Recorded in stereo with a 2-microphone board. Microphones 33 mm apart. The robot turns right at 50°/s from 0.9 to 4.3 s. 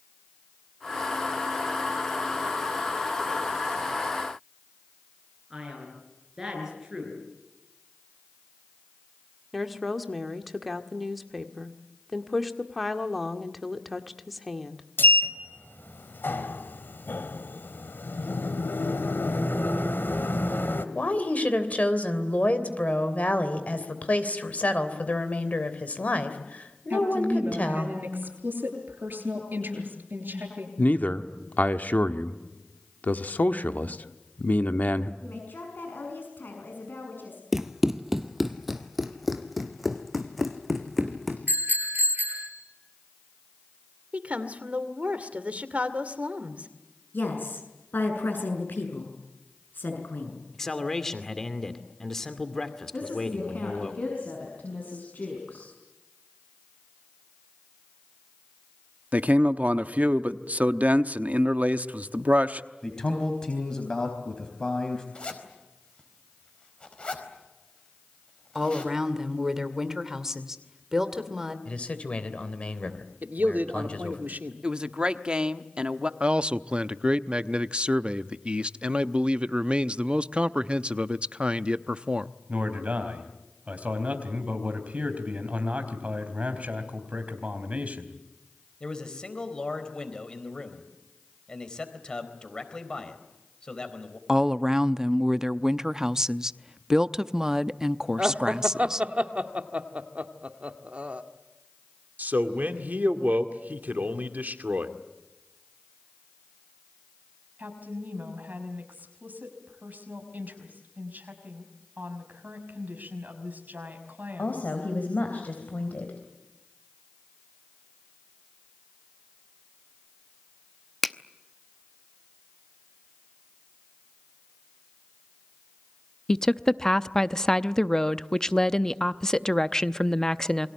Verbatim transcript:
Ion, that is true. Nurse Rosemary took out the newspaper, then pushed the pile along until it touched his hand. Why he should have chosen Lloydsboro Valley as the place to settle for the remainder of his life, no one could tell. Had an explicit personal interest in checking. Neither, I assure you, does a socialist mean a man who... You may drop that odious title, Isabel, which is... He comes from the worst of the Chicago slums. Yes, by oppressing the people, said the Queen. Acceleration had ended, and a simple breakfast this was waiting when he awoke. This is the account he gives of it to Missus Jukes. They came upon a few, but so dense and interlaced was the brush. They tumbled teams about with a fine... All around them were their winter houses, built of mud. It is situated on the main river. It yielded on a point of machine. It was a great game and a... We- I also planned a great magnetic survey of the East, and I believe it remains the most comprehensive of its kind yet performed. Nor did I. I saw nothing but what appeared to be an unoccupied, ramshackle brick abomination. There was a single large window in the room, and they set the tub directly by it, so that when the... All around them were their winter houses, built of mud and coarse grasses. So when he awoke, he could only destroy. Captain Nemo had an explicit personal interest in checking on the current condition of this giant client. Also, he was much disappointed. He took the path by the side of the road which led in the opposite direction from the Maxina.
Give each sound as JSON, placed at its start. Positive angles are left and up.
{"t": 5.5, "sound": "a man speaking", "side_deg": -15, "distance_m": 9.0}
{"t": 9.5, "sound": "a woman speaking", "side_deg": 0, "distance_m": 1.7}
{"t": 15.0, "sound": "a sliding door", "side_deg": 85, "distance_m": 1.8}
{"t": 20.9, "sound": "a woman speaking", "side_deg": 45, "distance_m": 3.0}
{"t": 26.9, "sound": "a woman speaking", "side_deg": -70, "distance_m": 9.0}
{"t": 30.8, "sound": "a man speaking", "side_deg": 55, "distance_m": 1.3}
{"t": 35.2, "sound": "a woman speaking", "side_deg": 70, "distance_m": 6.0}
{"t": 37.5, "sound": "running footsteps", "side_deg": -10, "distance_m": 1.0}
{"t": 41.5, "sound": "a bicycle bell", "side_deg": -70, "distance_m": 8.5}
{"t": 44.1, "sound": "a woman speaking", "side_deg": -45, "distance_m": 2.5}
{"t": 47.1, "sound": "a woman speaking", "side_deg": 70, "distance_m": 7.0}
{"t": 50.5, "sound": "a man speaking", "side_deg": 15, "distance_m": 2.5}
{"t": 52.9, "sound": "a woman speaking", "side_deg": 55, "distance_m": 6.0}
{"t": 59.1, "sound": "a man speaking", "side_deg": -50, "distance_m": 0.9}
{"t": 62.8, "sound": "a man speaking", "side_deg": 20, "distance_m": 3.5}
{"t": 65.2, "sound": "a zipper", "side_deg": 35, "distance_m": 4.5}
{"t": 68.5, "sound": "a woman speaking", "side_deg": -15, "distance_m": 2.5}
{"t": 71.7, "sound": "a man speaking", "side_deg": 35, "distance_m": 3.0}
{"t": 73.2, "sound": "a man speaking", "side_deg": -60, "distance_m": 2.0}
{"t": 74.6, "sound": "a woman speaking", "side_deg": -25, "distance_m": 1.2}
{"t": 76.2, "sound": "a man speaking", "side_deg": -30, "distance_m": 0.6}
{"t": 82.5, "sound": "a man speaking", "side_deg": -45, "distance_m": 3.5}
{"t": 88.8, "sound": "a man speaking", "side_deg": 25, "distance_m": 3.5}
{"t": 94.3, "sound": "a woman speaking", "side_deg": -15, "distance_m": 0.6}
{"t": 98.2, "sound": "laughter", "side_deg": -40, "distance_m": 1.7}
{"t": 102.2, "sound": "a man speaking", "side_deg": -55, "distance_m": 2.0}
{"t": 107.6, "sound": "a woman speaking", "side_deg": -60, "distance_m": 5.5}
{"t": 114.4, "sound": "a woman speaking", "side_deg": 55, "distance_m": 4.0}
{"t": 121.0, "sound": "a finger snap", "side_deg": 5, "distance_m": 0.8}
{"t": 126.3, "sound": "a woman speaking", "side_deg": 15, "distance_m": 0.6}